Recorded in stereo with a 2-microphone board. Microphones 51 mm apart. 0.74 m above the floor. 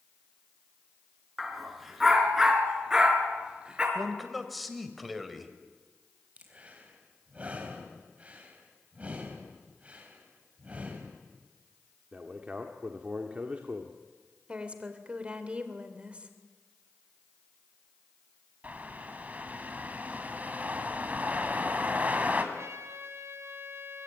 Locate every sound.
1.4 s a dog barking: centre (ahead or behind), 3.5 m; by 3.9 s 20° right (ahead or behind), 4.5 m
4.0 s a man speaking: centre (ahead or behind), 3 m
6.4 s breathing: 25° right (ahead or behind), 4 m
12.1 s a man speaking: 20° right (ahead or behind), 1.7 m
14.5 s a woman speaking: 25° right (ahead or behind), 3 m
18.6 s a bird: 30° right (ahead or behind), 2.5 m
22.5 s a trumpet: 60° right (ahead or behind), 3 m